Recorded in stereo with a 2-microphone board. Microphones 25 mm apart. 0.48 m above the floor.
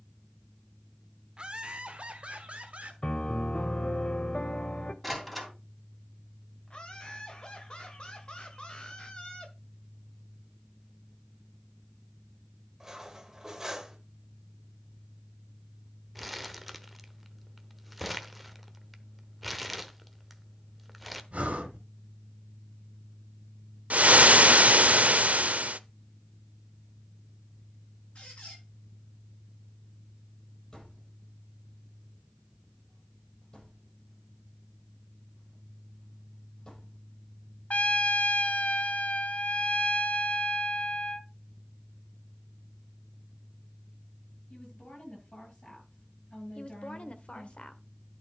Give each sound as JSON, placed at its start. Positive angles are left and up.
{"t": 1.4, "sound": "laughter", "side_deg": -40, "distance_m": 1.3}
{"t": 3.0, "sound": "a piano", "side_deg": 45, "distance_m": 0.7}
{"t": 5.0, "sound": "a door slam", "side_deg": 0, "distance_m": 2.5}
{"t": 6.7, "sound": "laughter", "side_deg": 40, "distance_m": 2.5}
{"t": 12.8, "sound": "cutlery clinking", "side_deg": -15, "distance_m": 1.3}
{"t": 16.1, "sound": "crumpling", "side_deg": -5, "distance_m": 0.8}
{"t": 21.3, "sound": "breathing", "side_deg": -65, "distance_m": 2.5}
{"t": 23.9, "sound": "frying", "side_deg": -70, "distance_m": 0.5}
{"t": 28.1, "sound": "a squeak", "side_deg": 55, "distance_m": 5.5}
{"t": 30.7, "sound": "a thud", "side_deg": 30, "distance_m": 7.0}
{"t": 37.7, "sound": "a trumpet", "side_deg": 65, "distance_m": 0.7}
{"t": 44.5, "sound": "a woman speaking", "side_deg": 55, "distance_m": 8.5}
{"t": 46.5, "sound": "a woman speaking", "side_deg": 50, "distance_m": 1.3}